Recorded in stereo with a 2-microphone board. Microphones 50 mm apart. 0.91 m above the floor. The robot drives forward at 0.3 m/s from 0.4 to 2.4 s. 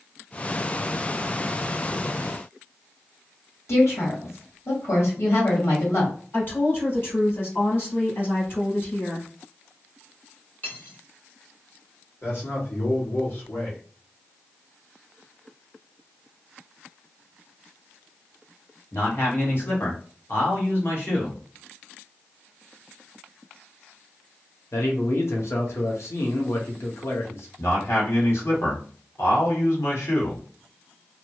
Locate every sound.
3.7 s a woman speaking: 65° left (ahead or behind), 1.6 m
6.3 s a woman speaking: 50° left (ahead or behind), 2 m
10.6 s cutlery clinking: 45° left (ahead or behind), 1.2 m
12.2 s a man speaking: 50° left (ahead or behind), 1.7 m
18.9 s a man speaking: 50° left (ahead or behind), 1.4 m
24.7 s a man speaking: 65° left (ahead or behind), 0.9 m
27.6 s a man speaking: 65° left (ahead or behind), 1.4 m